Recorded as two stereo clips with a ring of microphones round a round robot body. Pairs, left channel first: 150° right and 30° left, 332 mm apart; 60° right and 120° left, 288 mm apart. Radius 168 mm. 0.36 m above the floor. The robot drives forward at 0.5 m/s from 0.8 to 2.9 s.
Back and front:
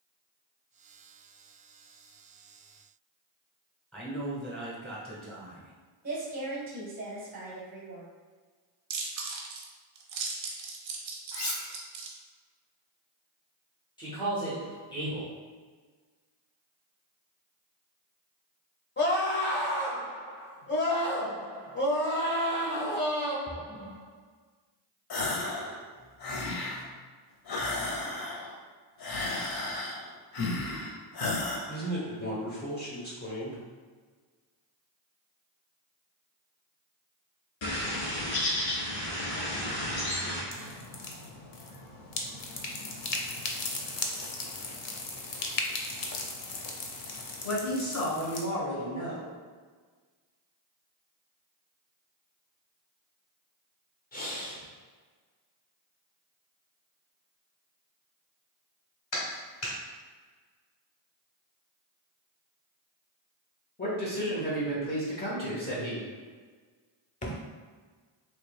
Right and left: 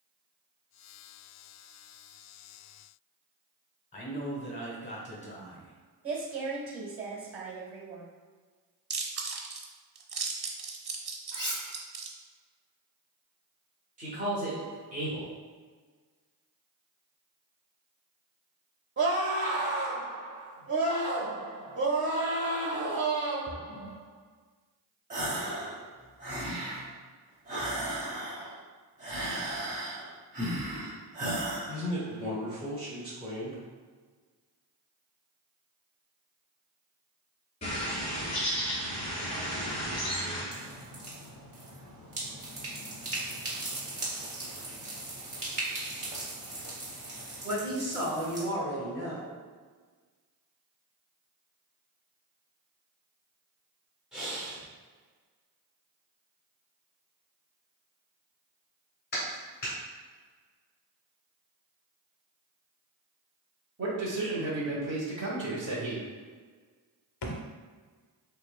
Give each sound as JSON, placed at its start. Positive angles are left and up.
{"t": 3.9, "sound": "a man speaking", "azimuth_deg": -65, "distance_m": 1.0}
{"t": 6.0, "sound": "a woman speaking", "azimuth_deg": 90, "distance_m": 1.4}
{"t": 8.9, "sound": "chewing", "azimuth_deg": 70, "distance_m": 0.9}
{"t": 11.3, "sound": "cutlery clinking", "azimuth_deg": -165, "distance_m": 1.7}
{"t": 14.0, "sound": "a man speaking", "azimuth_deg": 150, "distance_m": 1.1}
{"t": 19.0, "sound": "a scream", "azimuth_deg": 160, "distance_m": 1.2}
{"t": 23.5, "sound": "a splash", "azimuth_deg": -65, "distance_m": 0.7}
{"t": 25.1, "sound": "a gasp", "azimuth_deg": -175, "distance_m": 0.7}
{"t": 31.7, "sound": "a man speaking", "azimuth_deg": 175, "distance_m": 1.1}
{"t": 37.6, "sound": "a bird", "azimuth_deg": -130, "distance_m": 1.2}
{"t": 40.5, "sound": "dripping", "azimuth_deg": -175, "distance_m": 0.7}
{"t": 47.4, "sound": "a woman speaking", "azimuth_deg": -175, "distance_m": 1.9}
{"t": 54.1, "sound": "breathing", "azimuth_deg": -155, "distance_m": 1.0}
{"t": 59.1, "sound": "a clap", "azimuth_deg": -120, "distance_m": 1.6}
{"t": 63.8, "sound": "a man speaking", "azimuth_deg": 155, "distance_m": 1.1}
{"t": 67.2, "sound": "a thud", "azimuth_deg": -80, "distance_m": 0.5}